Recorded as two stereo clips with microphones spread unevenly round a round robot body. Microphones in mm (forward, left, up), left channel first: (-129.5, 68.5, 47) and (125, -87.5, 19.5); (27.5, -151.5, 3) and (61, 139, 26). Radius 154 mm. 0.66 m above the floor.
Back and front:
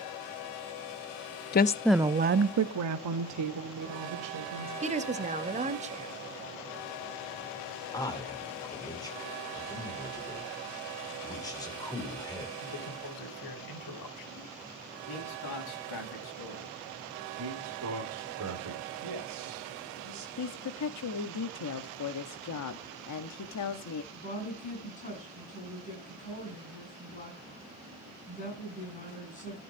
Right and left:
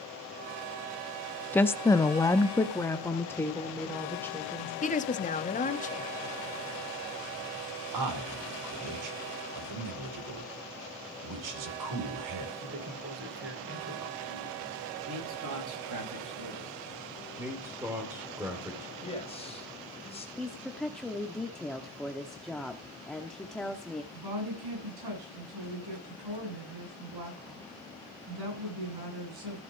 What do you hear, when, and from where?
1.5 s a woman speaking: 170° right, 0.6 m; by 4.7 s 15° right, 2.5 m
4.8 s a woman speaking: 70° right, 1.2 m
7.9 s a man speaking: 70° left, 3 m
12.6 s a man speaking: 130° left, 3.5 m
15.1 s a man speaking: 120° left, 4.5 m
17.4 s a man speaking: straight ahead, 2.5 m
19.0 s a man speaking: 25° right, 4 m
20.4 s a woman speaking: straight behind, 0.9 m
24.1 s a woman speaking: 80° left, 7.5 m